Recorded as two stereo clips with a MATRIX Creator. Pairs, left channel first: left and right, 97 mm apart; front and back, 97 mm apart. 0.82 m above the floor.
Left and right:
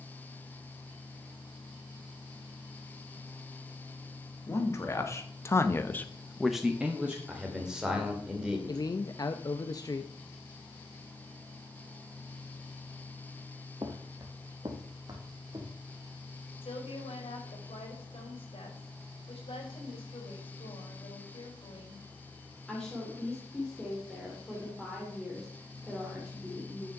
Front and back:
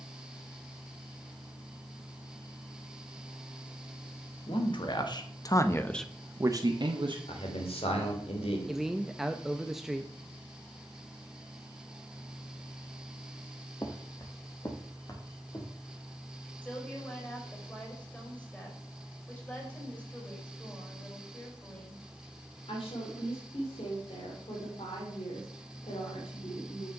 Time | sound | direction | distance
4.5 | a man speaking | 30° left | 1.7 m
7.3 | a man speaking | 5° right | 2.5 m
8.7 | a man speaking | 95° left | 0.5 m
13.8 | footsteps | 50° right | 1.4 m
16.6 | a woman speaking | 70° left | 4 m
22.7 | a woman speaking | 5° left | 3 m